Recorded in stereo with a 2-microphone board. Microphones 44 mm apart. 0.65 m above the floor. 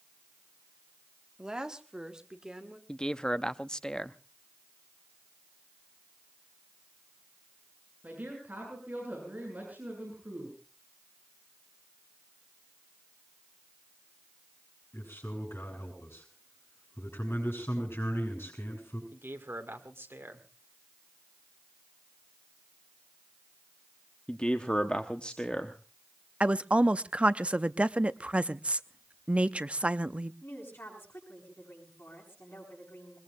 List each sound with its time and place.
1.4 s a woman speaking: 15° right (ahead or behind), 1.4 m
2.9 s a man speaking: 20° left (ahead or behind), 0.5 m
8.0 s a woman speaking: 40° right (ahead or behind), 7.5 m
14.9 s a man speaking: 65° left (ahead or behind), 7.5 m
19.1 s a man speaking: 65° right (ahead or behind), 2 m
24.3 s a man speaking: 25° left (ahead or behind), 1.1 m
26.4 s a woman speaking: 30° right (ahead or behind), 0.5 m
30.4 s a woman speaking: 55° left (ahead or behind), 8.5 m